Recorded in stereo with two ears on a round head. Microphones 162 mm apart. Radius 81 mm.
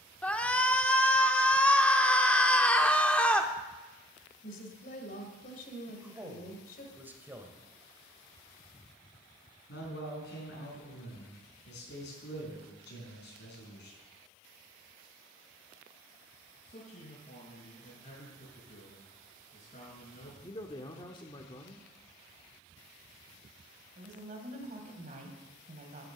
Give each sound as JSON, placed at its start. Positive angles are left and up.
{"t": 0.2, "sound": "a shout", "side_deg": 5, "distance_m": 1.0}
{"t": 4.4, "sound": "a woman speaking", "side_deg": 50, "distance_m": 2.5}
{"t": 5.9, "sound": "a woman speaking", "side_deg": -10, "distance_m": 1.6}
{"t": 9.7, "sound": "a man speaking", "side_deg": 65, "distance_m": 5.0}
{"t": 16.7, "sound": "a man speaking", "side_deg": 40, "distance_m": 5.0}
{"t": 20.4, "sound": "a man speaking", "side_deg": 25, "distance_m": 0.9}
{"t": 24.0, "sound": "a woman speaking", "side_deg": -40, "distance_m": 3.0}